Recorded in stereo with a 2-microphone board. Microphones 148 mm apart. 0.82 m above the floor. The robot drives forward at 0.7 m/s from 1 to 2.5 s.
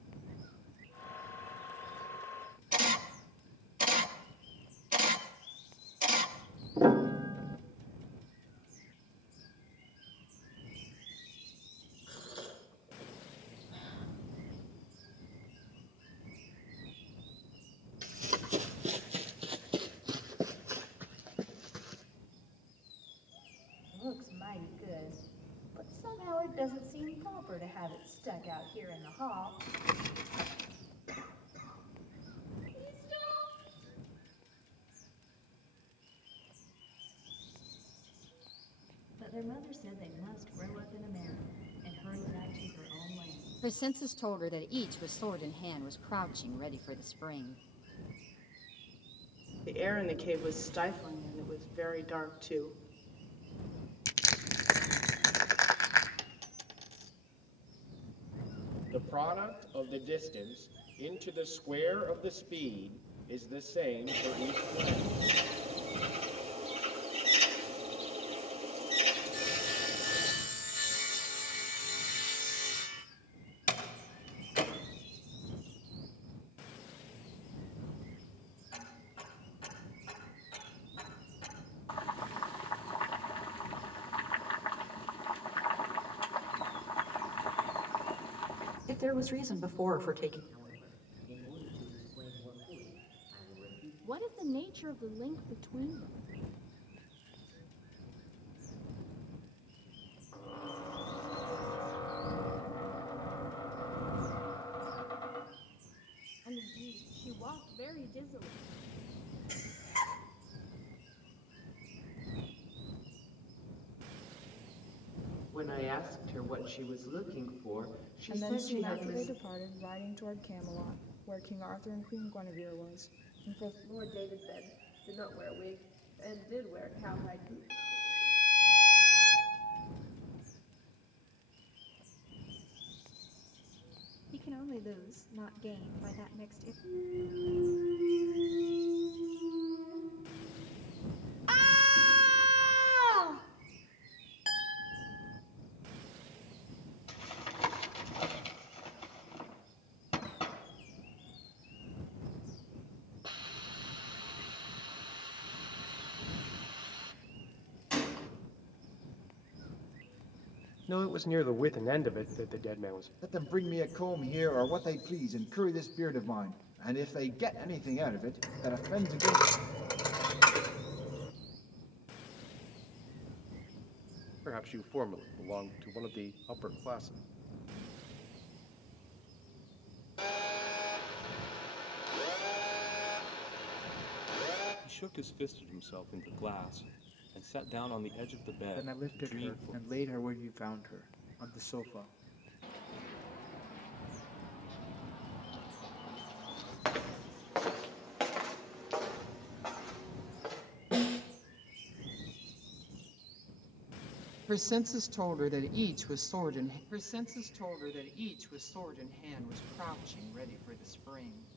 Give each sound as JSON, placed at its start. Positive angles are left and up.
{"t": 2.7, "sound": "a camera shutter", "side_deg": -65, "distance_m": 1.8}
{"t": 6.8, "sound": "a piano", "side_deg": -30, "distance_m": 0.9}
{"t": 12.1, "sound": "a gasp", "side_deg": 35, "distance_m": 6.5}
{"t": 18.0, "sound": "running footsteps", "side_deg": -65, "distance_m": 2.0}
{"t": 23.9, "sound": "a woman speaking", "side_deg": -15, "distance_m": 5.5}
{"t": 29.6, "sound": "tapping", "side_deg": 70, "distance_m": 2.5}
{"t": 31.1, "sound": "a cough", "side_deg": 80, "distance_m": 9.0}
{"t": 32.7, "sound": "crying", "side_deg": 75, "distance_m": 5.5}
{"t": 39.2, "sound": "a woman speaking", "side_deg": 5, "distance_m": 6.5}
{"t": 43.6, "sound": "a woman speaking", "side_deg": 30, "distance_m": 0.6}
{"t": 49.7, "sound": "a woman speaking", "side_deg": 5, "distance_m": 2.0}
{"t": 54.0, "sound": "crushing", "side_deg": 25, "distance_m": 1.1}
{"t": 56.2, "sound": "a dropped coin", "side_deg": -45, "distance_m": 0.9}
{"t": 58.9, "sound": "a man speaking", "side_deg": -45, "distance_m": 1.4}
{"t": 64.1, "sound": "a bird", "side_deg": -45, "distance_m": 3.0}
{"t": 69.3, "sound": "sawing", "side_deg": 65, "distance_m": 1.4}
{"t": 73.7, "sound": "a door slam", "side_deg": 65, "distance_m": 2.5}
{"t": 78.7, "sound": "ticking", "side_deg": 40, "distance_m": 8.5}
{"t": 81.9, "sound": "boiling", "side_deg": 35, "distance_m": 1.4}
{"t": 88.9, "sound": "a woman speaking", "side_deg": -15, "distance_m": 2.0}
{"t": 90.5, "sound": "a man speaking", "side_deg": -15, "distance_m": 7.0}
{"t": 94.0, "sound": "a woman speaking", "side_deg": -30, "distance_m": 0.9}
{"t": 100.3, "sound": "a squeak", "side_deg": 30, "distance_m": 1.4}
{"t": 106.5, "sound": "a woman speaking", "side_deg": 40, "distance_m": 1.2}
{"t": 109.5, "sound": "breathing", "side_deg": 55, "distance_m": 2.0}
{"t": 115.5, "sound": "a woman speaking", "side_deg": 30, "distance_m": 5.5}
{"t": 118.3, "sound": "a woman speaking", "side_deg": 20, "distance_m": 0.9}
{"t": 123.8, "sound": "a woman speaking", "side_deg": 20, "distance_m": 1.8}
{"t": 127.7, "sound": "a violin", "side_deg": 60, "distance_m": 0.9}
{"t": 134.3, "sound": "a woman speaking", "side_deg": 20, "distance_m": 0.9}
{"t": 136.8, "sound": "a clunk", "side_deg": -65, "distance_m": 3.0}
{"t": 141.5, "sound": "a scream", "side_deg": -40, "distance_m": 1.4}
{"t": 144.5, "sound": "a clink", "side_deg": 60, "distance_m": 0.6}
{"t": 147.1, "sound": "tapping", "side_deg": 45, "distance_m": 4.0}
{"t": 153.2, "sound": "a hiss", "side_deg": -35, "distance_m": 1.7}
{"t": 157.9, "sound": "a gunshot", "side_deg": 5, "distance_m": 3.5}
{"t": 160.9, "sound": "a man speaking", "side_deg": 25, "distance_m": 0.7}
{"t": 163.2, "sound": "a man speaking", "side_deg": 25, "distance_m": 0.9}
{"t": 168.4, "sound": "a dropped coin", "side_deg": 30, "distance_m": 1.1}
{"t": 174.4, "sound": "a man speaking", "side_deg": -5, "distance_m": 0.6}
{"t": 180.2, "sound": "a phone buzzing", "side_deg": 35, "distance_m": 3.5}
{"t": 184.8, "sound": "a man speaking", "side_deg": 45, "distance_m": 0.6}
{"t": 188.8, "sound": "a man speaking", "side_deg": 15, "distance_m": 0.8}
{"t": 192.6, "sound": "running footsteps", "side_deg": 75, "distance_m": 3.5}
{"t": 196.8, "sound": "footsteps", "side_deg": 0, "distance_m": 5.0}
{"t": 200.9, "sound": "a snare drum", "side_deg": 10, "distance_m": 6.5}
{"t": 204.5, "sound": "a woman speaking", "side_deg": -25, "distance_m": 0.8}
{"t": 206.9, "sound": "a woman speaking", "side_deg": -5, "distance_m": 1.3}